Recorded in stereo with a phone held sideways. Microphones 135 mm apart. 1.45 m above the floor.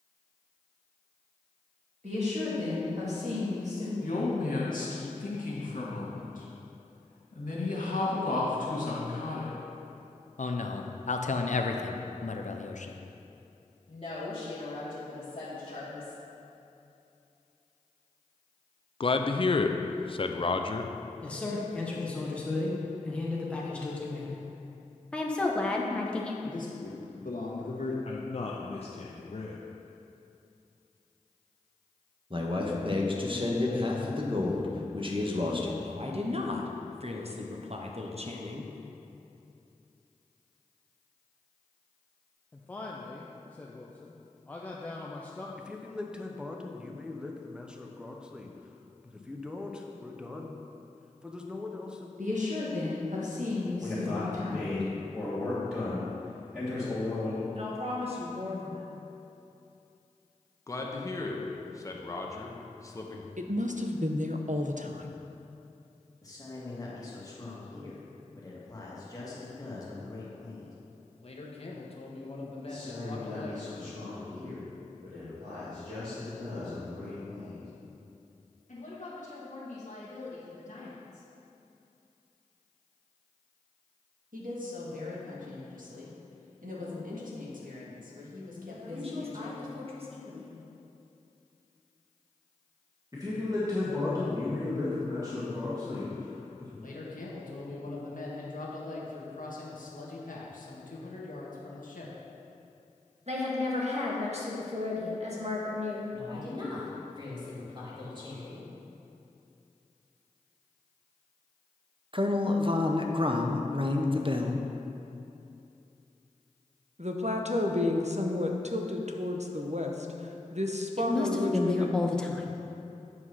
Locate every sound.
2.0 s a woman speaking: 55° right (ahead or behind), 3 m
4.0 s a woman speaking: 80° left, 2 m
10.4 s a man speaking: 65° left (ahead or behind), 0.6 m
13.9 s a woman speaking: 50° left (ahead or behind), 1.3 m
19.0 s a man speaking: 40° left (ahead or behind), 0.5 m
21.2 s a man speaking: 10° left (ahead or behind), 1.4 m
25.1 s a woman speaking: 5° left (ahead or behind), 0.9 m
26.4 s a man speaking: 85° left, 1.6 m
28.1 s a man speaking: 50° left (ahead or behind), 0.6 m
32.3 s a man speaking: 40° right (ahead or behind), 1.0 m
35.8 s a woman speaking: 50° right (ahead or behind), 0.8 m
42.5 s a man speaking: 10° left (ahead or behind), 0.6 m
45.6 s a man speaking: 5° right (ahead or behind), 0.8 m
52.2 s a woman speaking: 65° right (ahead or behind), 1.4 m
53.8 s a man speaking: 5° right (ahead or behind), 3 m
57.5 s a woman speaking: 50° right (ahead or behind), 1.5 m
60.7 s a man speaking: 25° left (ahead or behind), 0.9 m
63.4 s a woman speaking: 65° right (ahead or behind), 0.6 m
66.2 s a man speaking: 25° left (ahead or behind), 1.8 m
71.2 s a man speaking: 45° left (ahead or behind), 1.1 m
72.6 s a man speaking: 70° right (ahead or behind), 2.5 m
78.7 s a woman speaking: 65° left (ahead or behind), 1.4 m
84.3 s a woman speaking: 80° right, 1.7 m
88.7 s a woman speaking: 45° right (ahead or behind), 1.6 m
93.1 s a man speaking: 25° right (ahead or behind), 1.6 m
96.8 s a man speaking: 80° left, 1.4 m
103.3 s a woman speaking: 50° right (ahead or behind), 1.6 m
106.1 s a woman speaking: 35° right (ahead or behind), 2.5 m
112.1 s a man speaking: 40° right (ahead or behind), 0.7 m
117.0 s a woman speaking: 55° right (ahead or behind), 0.7 m
121.0 s a woman speaking: 5° left (ahead or behind), 0.8 m